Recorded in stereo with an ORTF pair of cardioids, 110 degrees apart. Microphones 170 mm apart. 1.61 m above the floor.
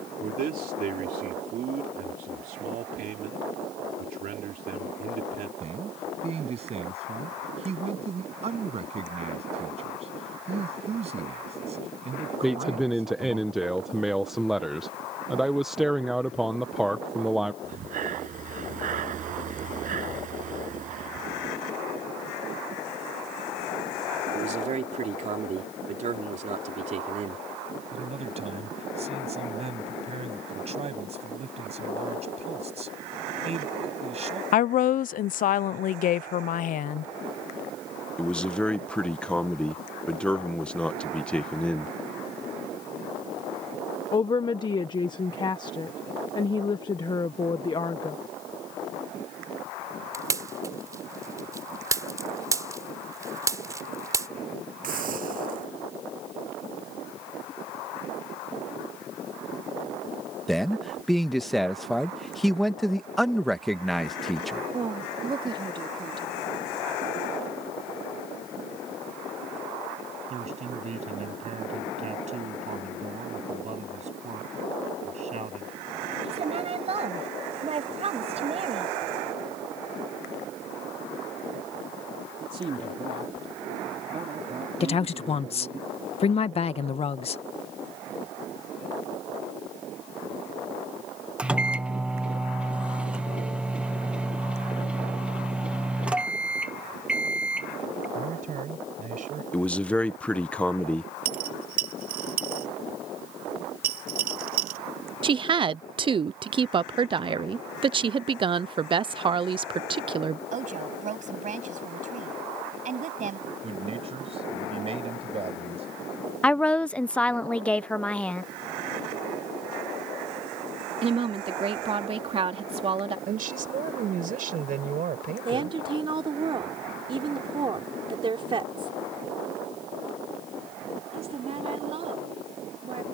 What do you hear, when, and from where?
0.2 s a man speaking: 60° right
5.6 s a man speaking: 35° right
12.4 s a man speaking: straight ahead
17.6 s breathing: 50° right
24.3 s a man speaking: 45° right
27.9 s a man speaking: 40° right
34.5 s a woman speaking: 55° left
38.2 s a man speaking: 5° left
44.1 s a woman speaking: 25° left
50.1 s a pop: 20° right
54.8 s a hiss: 55° right
60.5 s a man speaking: straight ahead
64.7 s a woman speaking: 30° right
70.3 s a man speaking: 40° right
76.2 s a woman speaking: 35° right
82.4 s a man speaking: 30° right
84.8 s a woman speaking: 35° left
91.4 s a microwave: 5° right
98.2 s a man speaking: 50° right
99.5 s a man speaking: 5° left
101.2 s a dropped coin: 60° right
105.2 s a woman speaking: 30° right
110.5 s a woman speaking: 45° right
113.6 s a man speaking: 35° right
116.4 s a woman speaking: 5° left
121.0 s a woman speaking: 35° right
123.3 s a woman speaking: 55° right
125.5 s a woman speaking: 30° right
131.1 s a woman speaking: 40° right